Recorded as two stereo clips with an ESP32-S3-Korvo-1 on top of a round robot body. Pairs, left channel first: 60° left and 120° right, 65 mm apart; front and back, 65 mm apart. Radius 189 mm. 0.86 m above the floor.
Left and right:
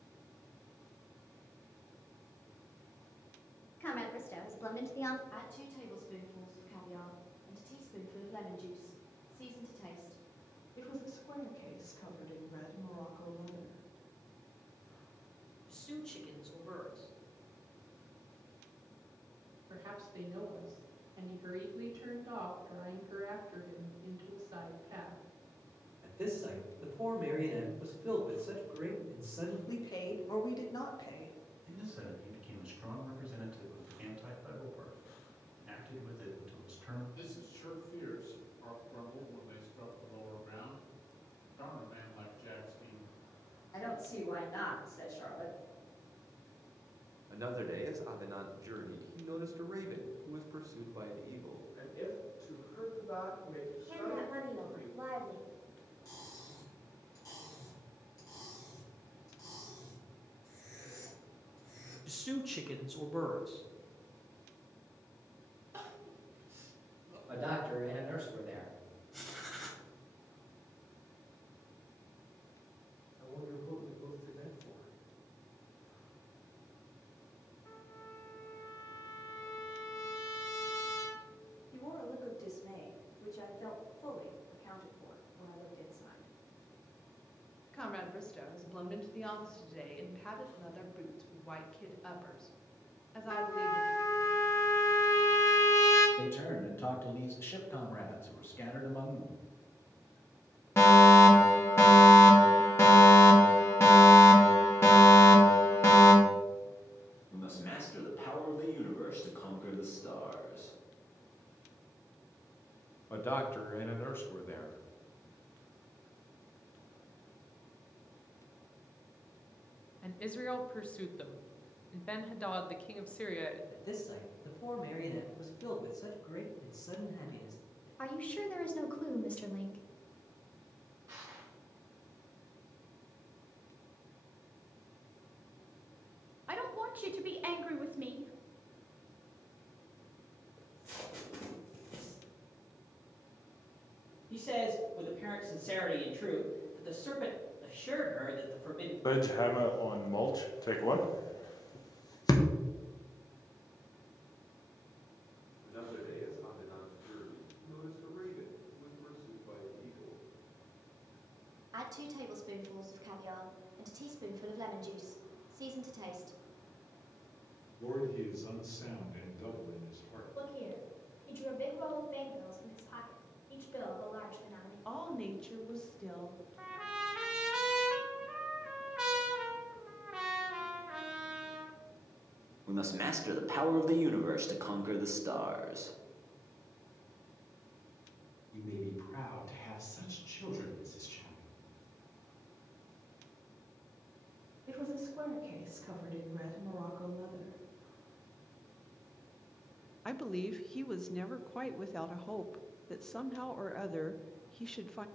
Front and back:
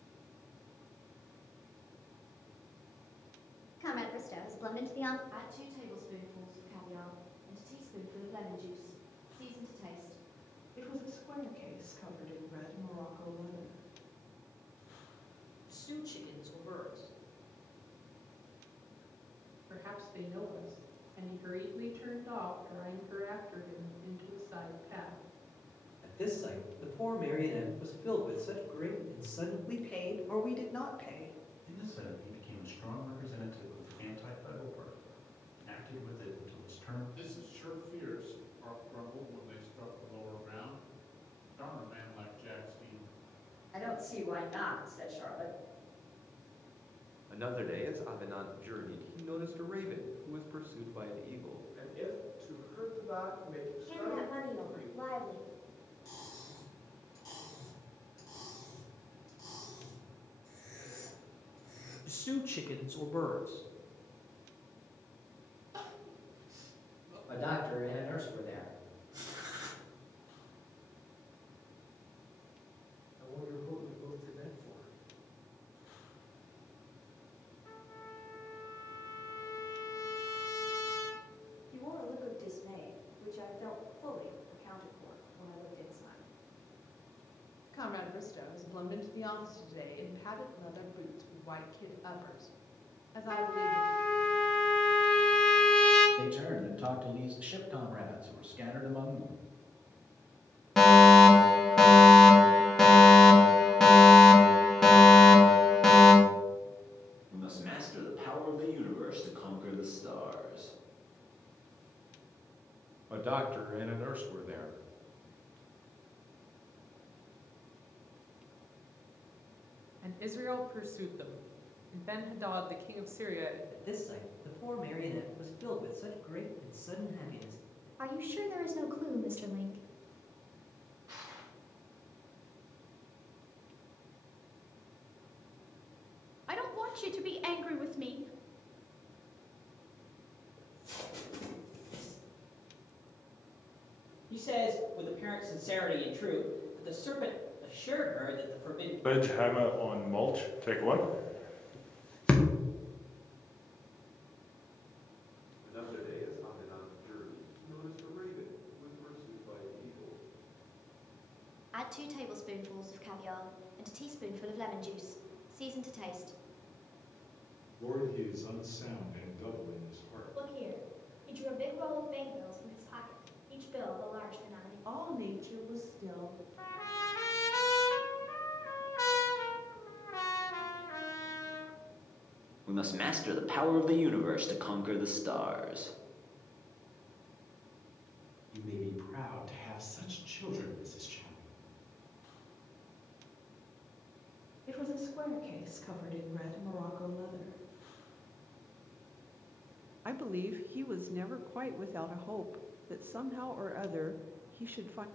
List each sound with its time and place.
3.8 s a woman speaking: 5° left, 1.4 m; by 5.2 s 55° left, 1.1 m
5.3 s a woman speaking: 120° left, 1.0 m
10.8 s a woman speaking: 70° left, 2 m
15.7 s a man speaking: 20° right, 1.4 m
19.7 s a woman speaking: 140° right, 2.5 m
26.0 s a man speaking: 55° right, 2.5 m
29.7 s a woman speaking: 75° left, 1.3 m
31.6 s a man speaking: 45° right, 3 m
37.1 s a man speaking: 75° left, 3 m
43.7 s a woman speaking: 85° left, 2.5 m
47.3 s a man speaking: 125° right, 1.2 m
51.8 s a woman speaking: 85° left, 1.8 m
53.9 s a woman speaking: 70° right, 2 m
56.0 s cutlery clinking: 30° left, 2.5 m
62.1 s a man speaking: 30° right, 0.8 m
65.7 s crying: 165° right, 1.8 m
67.3 s a man speaking: 60° right, 1.7 m
69.1 s writing: 145° left, 1.6 m
73.2 s a man speaking: 45° left, 1.8 m
77.7 s a trumpet: 30° left, 1.4 m
81.7 s a woman speaking: 30° left, 1.8 m
87.7 s a woman speaking: 20° right, 1.2 m
93.3 s a trumpet: 70° left, 1.2 m
96.2 s a man speaking: 110° left, 1.8 m
100.8 s a fire alarm: 80° left, 1.7 m
107.3 s a man speaking: 110° left, 1.6 m
113.1 s a man speaking: 115° left, 1.0 m
120.0 s a woman speaking: 130° left, 0.8 m
123.7 s a man speaking: 55° left, 1.0 m
128.0 s a woman speaking: 130° left, 1.2 m
131.1 s crushing: 150° right, 0.7 m
136.5 s a woman speaking: 120° right, 0.9 m
140.6 s tape being pulled: straight ahead, 0.6 m
144.3 s a man speaking: 10° right, 1.3 m
149.1 s hammering: 75° left, 0.8 m
155.6 s a man speaking: 35° left, 2.5 m
161.7 s a woman speaking: 100° right, 1.1 m
167.8 s a man speaking: 30° left, 2 m
170.3 s a woman speaking: 105° left, 3 m
174.8 s a woman speaking: 140° left, 1.1 m
176.6 s a trumpet: 40° right, 0.7 m
182.7 s a man speaking: 120° right, 1.0 m
188.5 s a woman speaking: 90° left, 2.5 m
194.7 s a woman speaking: 70° right, 1.2 m
200.1 s a woman speaking: 140° left, 0.6 m